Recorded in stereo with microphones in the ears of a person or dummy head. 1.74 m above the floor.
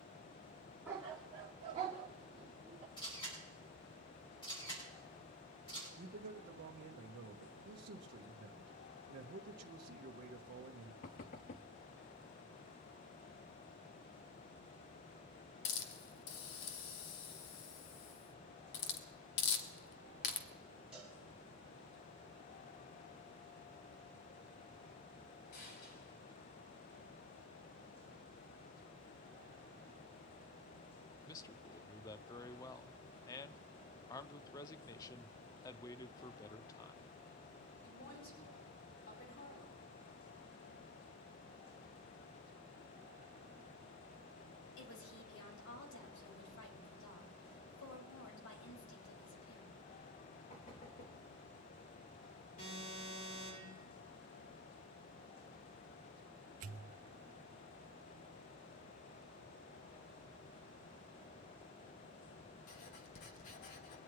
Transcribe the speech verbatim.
You pick up at the wrong end lane, no. Full Soup Street inbound. And I hope that you will see your waiter falling in. Mister Poole knew that very well, and, armed with resignation, had waited for better time. Going to up in Harlem. It was he beyond all doubt who would frighten the dog, forewarned by instinct of his appearance.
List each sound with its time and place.
0.9 s a dog barking: 10° right (ahead or behind), 1.4 m; by 2.9 s 35° right (ahead or behind), 1.5 m
3.0 s a camera shutter: 30° left (ahead or behind), 6 m
6.0 s a man speaking: 55° right (ahead or behind), 1.0 m
11.0 s knocking: 45° left (ahead or behind), 0.8 m
15.7 s a hiss: 60° left (ahead or behind), 1.5 m
20.9 s a cowbell: centre (ahead or behind), 4 m
25.5 s a gunshot: 50° left (ahead or behind), 2.5 m
31.3 s a man speaking: 20° left (ahead or behind), 0.5 m
37.8 s a woman speaking: 50° left (ahead or behind), 5 m
44.8 s a woman speaking: 80° left, 3.5 m
50.5 s knocking: 45° left (ahead or behind), 4 m
52.6 s an alarm: 45° left (ahead or behind), 9.5 m
56.6 s a pop: 35° right (ahead or behind), 0.5 m
62.7 s writing: 40° left (ahead or behind), 0.8 m